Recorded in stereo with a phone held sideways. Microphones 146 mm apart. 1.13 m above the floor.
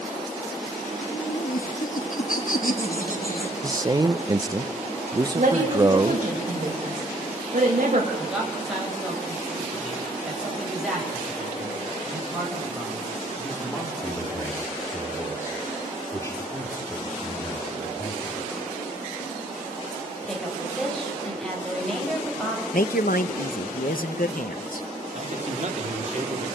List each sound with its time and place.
1.0 s laughter: 70° left (ahead or behind), 1.9 m
3.6 s a man speaking: 25° right (ahead or behind), 0.5 m
5.3 s a woman speaking: 50° right (ahead or behind), 5.5 m
8.2 s a man speaking: 5° right (ahead or behind), 8 m
13.4 s a man speaking: 20° left (ahead or behind), 2.5 m
20.2 s a woman speaking: 5° left (ahead or behind), 6.5 m
22.7 s a woman speaking: 75° left (ahead or behind), 0.8 m
25.1 s a man speaking: 50° right (ahead or behind), 3 m